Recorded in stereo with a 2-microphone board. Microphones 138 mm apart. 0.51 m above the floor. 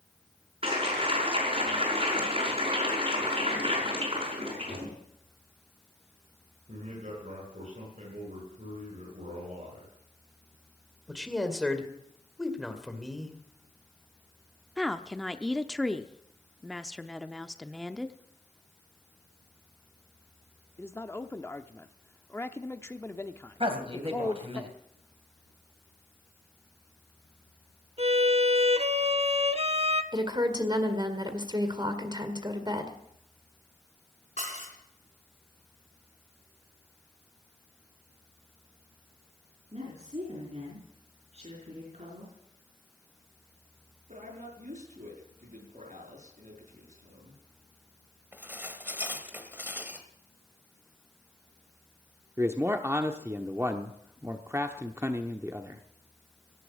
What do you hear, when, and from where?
0.6 s a clap: 45° right (ahead or behind), 5.5 m
6.7 s a man speaking: 60° right (ahead or behind), 8 m
11.1 s a man speaking: 5° left (ahead or behind), 2.0 m
14.8 s a woman speaking: 5° left (ahead or behind), 0.7 m
20.8 s a man speaking: 15° left (ahead or behind), 0.7 m
23.6 s a man speaking: 45° right (ahead or behind), 2.5 m
28.0 s a violin: 50° right (ahead or behind), 0.8 m
30.1 s a woman speaking: 30° right (ahead or behind), 1.9 m
34.4 s dishes clattering: 65° left (ahead or behind), 3.5 m
39.7 s a woman speaking: 50° right (ahead or behind), 5.5 m
44.1 s a man speaking: 65° right (ahead or behind), 8 m
48.3 s dishes clattering: 15° right (ahead or behind), 1.6 m
52.4 s a man speaking: 20° right (ahead or behind), 0.9 m